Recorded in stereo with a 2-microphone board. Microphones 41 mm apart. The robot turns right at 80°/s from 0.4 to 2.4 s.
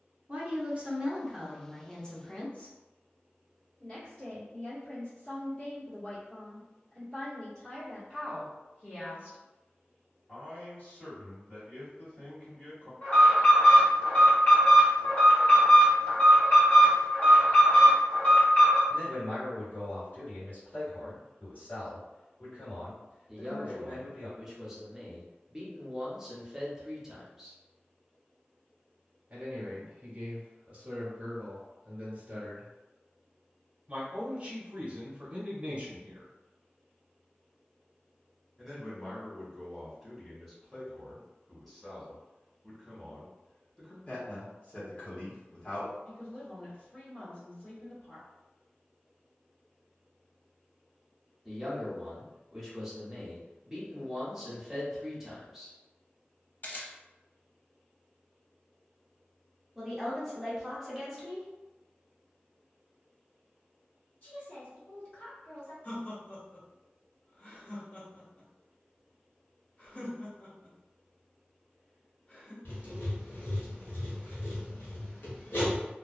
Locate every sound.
0.3 s a woman speaking: 100° right, 0.8 m; by 2.8 s 60° left, 0.8 m
3.8 s a woman speaking: 25° left (ahead or behind), 1.3 m
8.1 s a woman speaking: 45° left (ahead or behind), 1.1 m
10.3 s a man speaking: 50° left (ahead or behind), 1.8 m
13.0 s an alarm: 50° left (ahead or behind), 1.2 m
18.9 s a man speaking: 50° left (ahead or behind), 1.8 m
23.3 s a man speaking: 10° right (ahead or behind), 0.7 m
29.3 s a man speaking: 30° right (ahead or behind), 0.7 m
33.9 s a man speaking: 30° right (ahead or behind), 0.8 m
38.6 s a man speaking: 5° left (ahead or behind), 1.1 m
44.1 s a man speaking: 35° left (ahead or behind), 1.1 m
46.1 s a woman speaking: 35° left (ahead or behind), 1.1 m
51.5 s a man speaking: 5° right (ahead or behind), 1.0 m
56.6 s a camera shutter: 45° left (ahead or behind), 0.6 m
59.8 s a woman speaking: centre (ahead or behind), 0.9 m
64.2 s a woman speaking: 50° left (ahead or behind), 1.3 m
65.8 s laughter: 45° left (ahead or behind), 1.3 m
72.7 s writing: 70° left (ahead or behind), 1.0 m